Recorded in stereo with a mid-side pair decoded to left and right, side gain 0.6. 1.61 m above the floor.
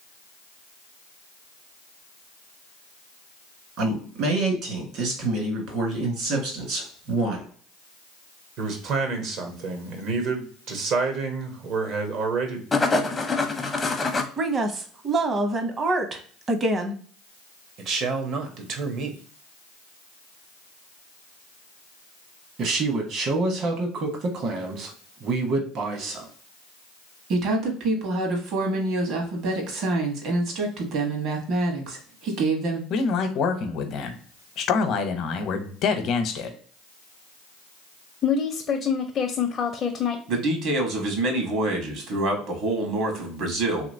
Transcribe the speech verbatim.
On May eighteenth, this committee reported in substance, one, it was planning something and either deciding or had already... Bring us love and art again. It shall not deter me. If she would show us how to cook the clams, we would buy some. He taught the people how to form and use alphabetic signs and instructed them in mathematics. He gave them... We didn't like working with them. Starlight and I were dead against it. Moody Spurgeon McPherson called here tonight. The details of his many voyages throughout the whole north of Brazil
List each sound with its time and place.
3.8 s a man speaking: 65° right, 1.7 m
8.6 s a man speaking: 65° right, 0.9 m
12.7 s writing: 20° left, 0.6 m
14.4 s a woman speaking: 35° right, 0.7 m
17.8 s a man speaking: 60° right, 0.9 m
22.6 s a man speaking: 55° right, 1.1 m
27.3 s a woman speaking: 60° right, 1.2 m
32.9 s a man speaking: 55° left, 0.8 m
38.2 s a woman speaking: 35° left, 0.6 m
40.3 s a man speaking: 65° right, 1.3 m